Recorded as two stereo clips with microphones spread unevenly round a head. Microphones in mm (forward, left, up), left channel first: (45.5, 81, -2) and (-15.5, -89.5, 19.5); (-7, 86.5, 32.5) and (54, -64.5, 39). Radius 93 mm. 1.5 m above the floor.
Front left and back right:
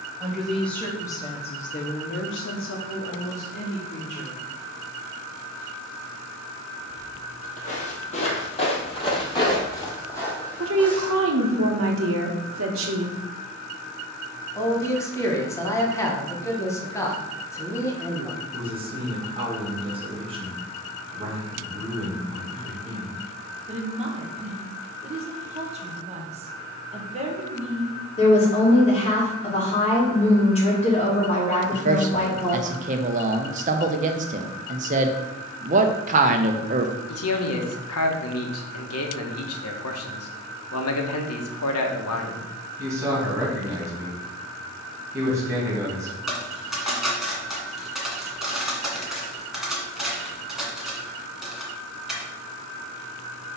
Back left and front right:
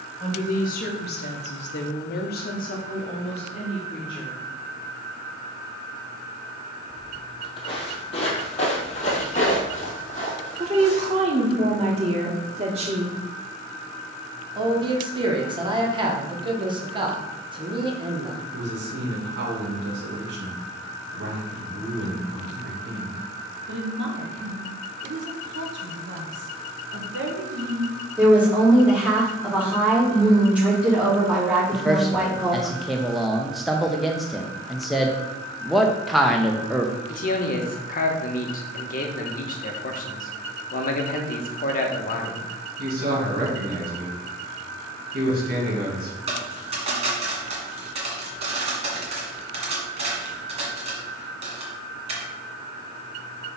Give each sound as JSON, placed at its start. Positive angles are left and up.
{"t": 0.2, "sound": "a woman speaking", "azimuth_deg": 165, "distance_m": 1.6}
{"t": 6.9, "sound": "footsteps", "azimuth_deg": 60, "distance_m": 1.8}
{"t": 10.6, "sound": "a woman speaking", "azimuth_deg": -125, "distance_m": 1.3}
{"t": 14.6, "sound": "a man speaking", "azimuth_deg": -5, "distance_m": 1.5}
{"t": 18.5, "sound": "a man speaking", "azimuth_deg": -50, "distance_m": 2.0}
{"t": 23.7, "sound": "a woman speaking", "azimuth_deg": -55, "distance_m": 1.4}
{"t": 28.2, "sound": "a woman speaking", "azimuth_deg": 15, "distance_m": 3.5}
{"t": 31.7, "sound": "a man speaking", "azimuth_deg": -155, "distance_m": 0.7}
{"t": 37.1, "sound": "a man speaking", "azimuth_deg": 75, "distance_m": 1.2}
{"t": 42.8, "sound": "a man speaking", "azimuth_deg": -35, "distance_m": 2.5}
{"t": 46.3, "sound": "a dropped coin", "azimuth_deg": -30, "distance_m": 2.0}